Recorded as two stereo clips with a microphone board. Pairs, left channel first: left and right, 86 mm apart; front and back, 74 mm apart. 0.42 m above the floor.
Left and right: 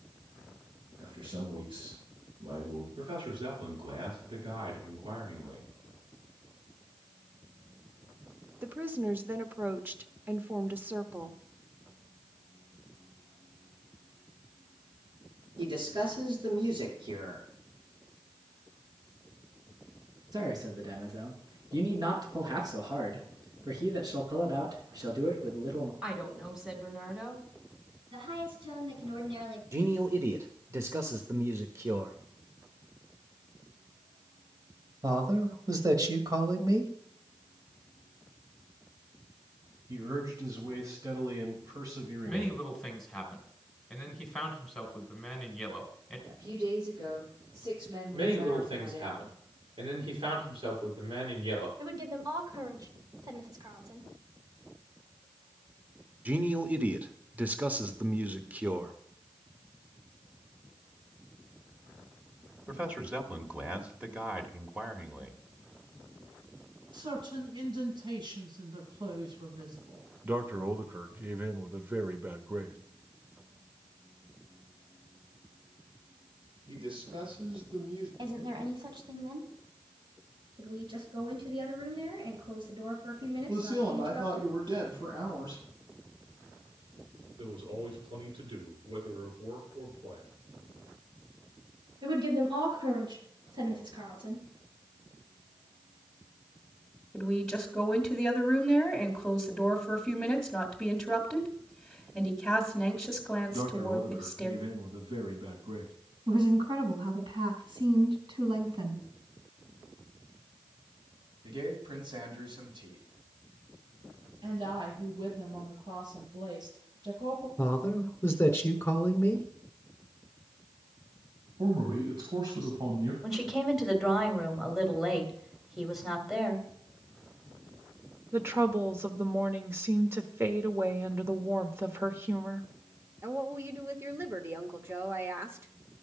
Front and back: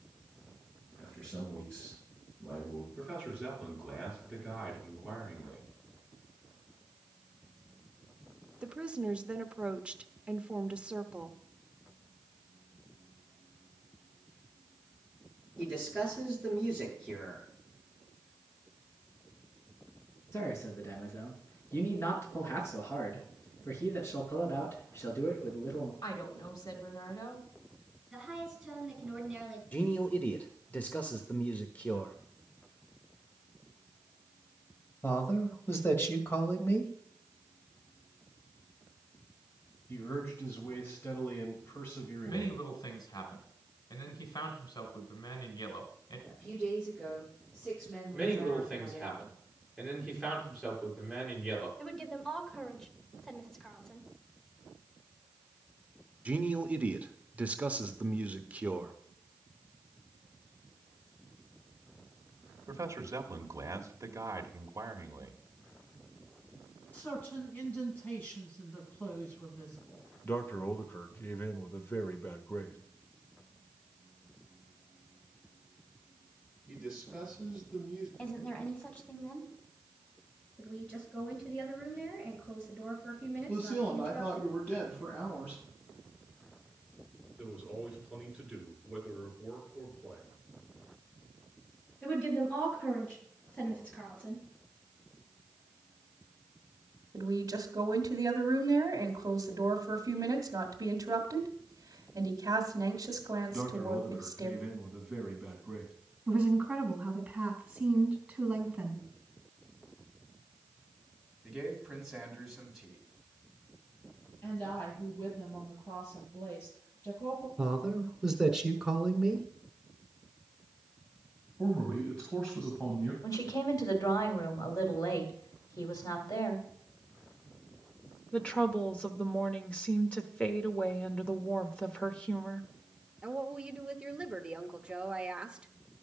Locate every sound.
1.0 s a man speaking: 75° right, 5 m
3.0 s a man speaking: 80° right, 7 m
8.6 s a woman speaking: 125° right, 0.9 m
15.6 s a man speaking: 75° right, 6.5 m
20.3 s a man speaking: 50° right, 5 m
26.0 s a woman speaking: 5° right, 3 m
28.1 s a woman speaking: 90° right, 6.5 m
29.7 s a man speaking: 55° right, 0.9 m
35.0 s a man speaking: 50° right, 1.8 m
39.9 s a man speaking: 50° right, 2 m
42.2 s a man speaking: 5° left, 2.5 m
46.3 s a woman speaking: 75° right, 8 m
48.1 s a man speaking: 80° right, 7 m
51.8 s a woman speaking: 80° right, 1.6 m
56.2 s a man speaking: 135° right, 0.9 m
62.7 s a man speaking: 160° right, 1.3 m
66.9 s a man speaking: 65° right, 4 m
70.2 s a man speaking: 35° right, 1.1 m
76.7 s a man speaking: 85° right, 7 m
78.2 s a woman speaking: 70° right, 2.5 m
80.6 s a woman speaking: 75° right, 6 m
83.5 s a woman speaking: 65° right, 7.5 m
87.4 s a man speaking: 85° right, 6 m
92.0 s a woman speaking: 70° right, 7.5 m
97.1 s a woman speaking: 175° left, 1.6 m
103.5 s a man speaking: 90° right, 3 m
106.3 s a woman speaking: 100° right, 4 m
111.4 s a man speaking: 90° right, 3.5 m
114.4 s a woman speaking: 55° right, 8 m
117.6 s a man speaking: 105° left, 1.3 m
121.6 s a man speaking: 75° right, 3 m
123.2 s a woman speaking: straight ahead, 2.5 m
128.3 s a woman speaking: 55° right, 1.1 m
133.2 s a woman speaking: 115° right, 1.0 m